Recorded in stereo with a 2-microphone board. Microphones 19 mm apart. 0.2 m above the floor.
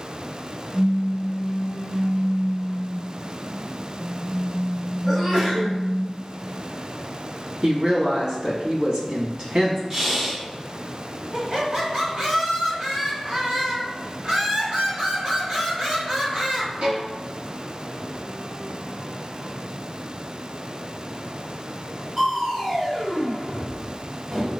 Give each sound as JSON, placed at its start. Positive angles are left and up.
{"t": 0.7, "sound": "a pop", "side_deg": -15, "distance_m": 1.1}
{"t": 5.1, "sound": "a sneeze", "side_deg": -35, "distance_m": 1.9}
{"t": 7.6, "sound": "a woman speaking", "side_deg": -40, "distance_m": 1.2}
{"t": 9.9, "sound": "breathing", "side_deg": -25, "distance_m": 1.9}
{"t": 11.3, "sound": "laughter", "side_deg": -50, "distance_m": 1.9}
{"t": 16.8, "sound": "a violin", "side_deg": -45, "distance_m": 1.2}
{"t": 22.2, "sound": "crushing", "side_deg": -10, "distance_m": 1.0}